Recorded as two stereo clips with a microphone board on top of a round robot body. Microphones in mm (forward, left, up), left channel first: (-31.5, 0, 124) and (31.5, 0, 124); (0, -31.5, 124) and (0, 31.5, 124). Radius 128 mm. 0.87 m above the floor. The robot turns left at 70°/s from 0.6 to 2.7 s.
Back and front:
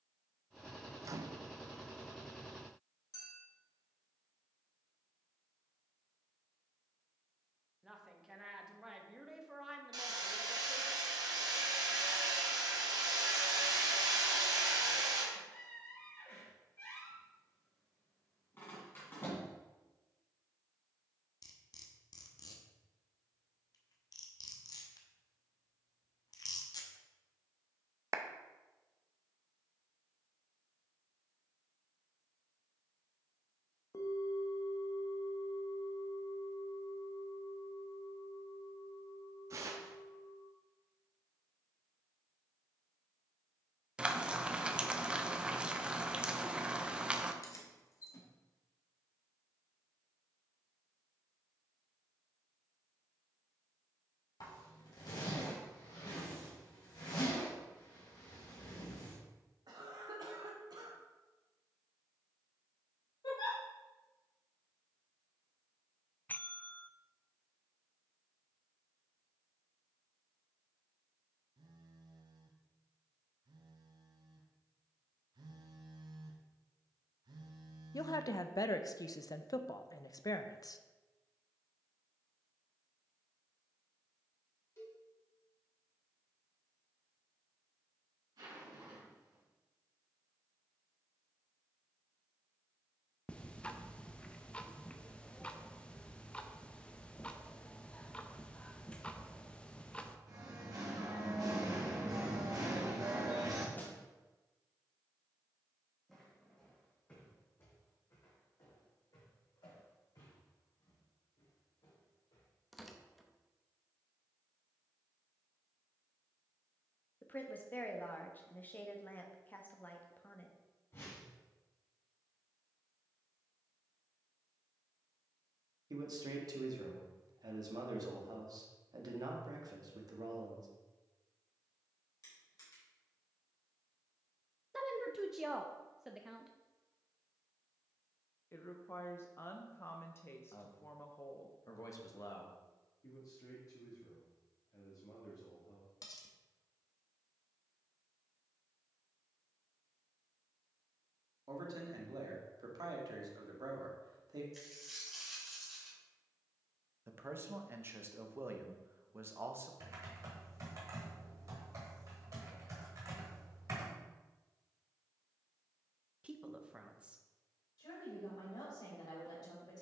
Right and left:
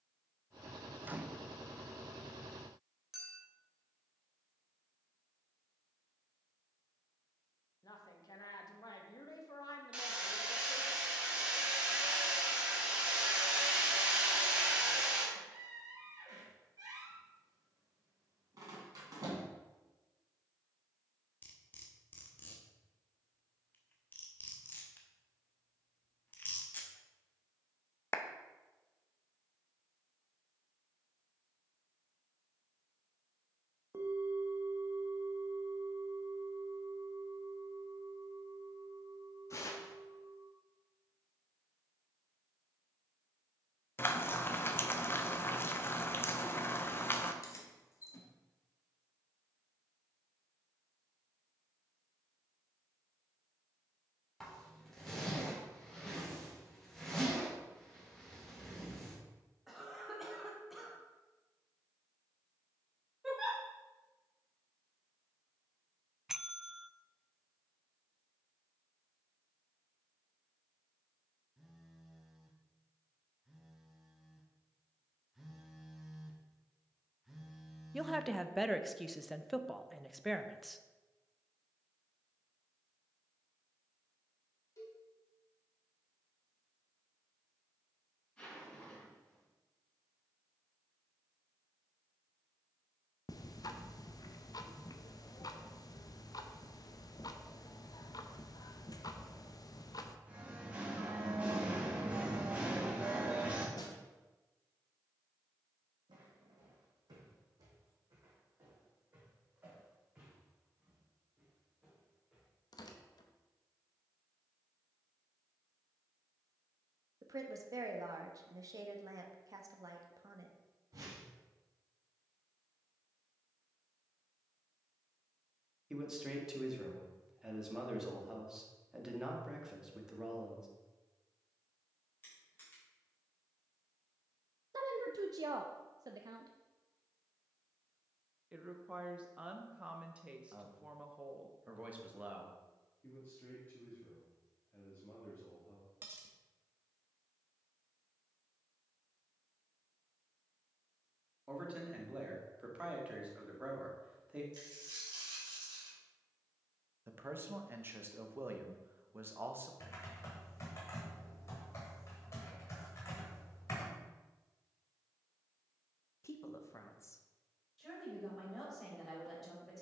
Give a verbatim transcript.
Nothing can add to my beauty, for I'm the maker of the first. You'll have to have better excuses than football and experiments. The print was very large, and a shaded lamp cast a light upon it. He went straight to his room, at his mother's old house, and did not breakfast with the Rollins. Summon Bertuccio, said the Count. It requires uncommon taste oh. to form a whole. Her voice was low. He went straight to his room, at his mother's old house. Overton and Blair, proprietors of the Brewer, they... The personal interest of William was also... people of France. Surely you got my note saying that I would let Jacobin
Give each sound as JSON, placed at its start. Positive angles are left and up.
{"t": 1.0, "sound": "a microwave", "azimuth_deg": 35, "distance_m": 0.6}
{"t": 3.1, "sound": "a clink", "azimuth_deg": 175, "distance_m": 3.5}
{"t": 7.8, "sound": "a woman speaking", "azimuth_deg": -80, "distance_m": 1.4}
{"t": 9.9, "sound": "hammering", "azimuth_deg": 15, "distance_m": 1.6}
{"t": 15.3, "sound": "a squeak", "azimuth_deg": 125, "distance_m": 2.5}
{"t": 21.4, "sound": "cutlery clinking", "azimuth_deg": -155, "distance_m": 0.9}
{"t": 28.1, "sound": "a clap", "azimuth_deg": -40, "distance_m": 0.7}
{"t": 33.9, "sound": "a bell", "azimuth_deg": 145, "distance_m": 1.0}
{"t": 39.5, "sound": "tearing paper", "azimuth_deg": -45, "distance_m": 0.7}
{"t": 44.0, "sound": "frying", "azimuth_deg": -65, "distance_m": 0.9}
{"t": 47.4, "sound": "keys jangling", "azimuth_deg": -135, "distance_m": 1.0}
{"t": 54.4, "sound": "a zipper", "azimuth_deg": -170, "distance_m": 3.0}
{"t": 59.7, "sound": "a cough", "azimuth_deg": 0, "distance_m": 2.5}
{"t": 63.2, "sound": "a giggle", "azimuth_deg": 175, "distance_m": 1.6}
{"t": 66.3, "sound": "a bell", "azimuth_deg": 165, "distance_m": 0.5}
{"t": 71.6, "sound": "a phone buzzing", "azimuth_deg": 5, "distance_m": 0.7}
{"t": 77.9, "sound": "a woman speaking", "azimuth_deg": 180, "distance_m": 0.7}
{"t": 84.8, "sound": "a cowbell", "azimuth_deg": -130, "distance_m": 2.5}
{"t": 88.4, "sound": "a zipper", "azimuth_deg": -15, "distance_m": 3.5}
{"t": 93.3, "sound": "ticking", "azimuth_deg": -105, "distance_m": 0.7}
{"t": 100.3, "sound": "singing", "azimuth_deg": 20, "distance_m": 2.0}
{"t": 103.8, "sound": "a snare drum", "azimuth_deg": -115, "distance_m": 0.9}
{"t": 106.1, "sound": "footsteps", "azimuth_deg": 95, "distance_m": 2.5}
{"t": 112.7, "sound": "tearing paper", "azimuth_deg": -90, "distance_m": 0.9}
{"t": 117.2, "sound": "a woman speaking", "azimuth_deg": 120, "distance_m": 1.2}
{"t": 120.9, "sound": "a whoosh", "azimuth_deg": 125, "distance_m": 1.3}
{"t": 125.9, "sound": "a man speaking", "azimuth_deg": 10, "distance_m": 1.9}
{"t": 132.2, "sound": "crushing", "azimuth_deg": -150, "distance_m": 4.0}
{"t": 134.7, "sound": "a woman speaking", "azimuth_deg": 85, "distance_m": 0.6}
{"t": 138.5, "sound": "a woman speaking", "azimuth_deg": 155, "distance_m": 0.9}
{"t": 140.5, "sound": "a man speaking", "azimuth_deg": 155, "distance_m": 1.5}
{"t": 143.0, "sound": "a man speaking", "azimuth_deg": -150, "distance_m": 1.8}
{"t": 146.0, "sound": "cutlery clinking", "azimuth_deg": 145, "distance_m": 0.8}
{"t": 151.5, "sound": "a man speaking", "azimuth_deg": 20, "distance_m": 1.7}
{"t": 154.5, "sound": "a dropped coin", "azimuth_deg": 85, "distance_m": 2.5}
{"t": 157.1, "sound": "a man speaking", "azimuth_deg": 45, "distance_m": 1.2}
{"t": 159.8, "sound": "typing on a keyboard", "azimuth_deg": -40, "distance_m": 1.2}
{"t": 166.2, "sound": "a woman speaking", "azimuth_deg": -65, "distance_m": 1.0}
{"t": 167.8, "sound": "a woman speaking", "azimuth_deg": 180, "distance_m": 4.5}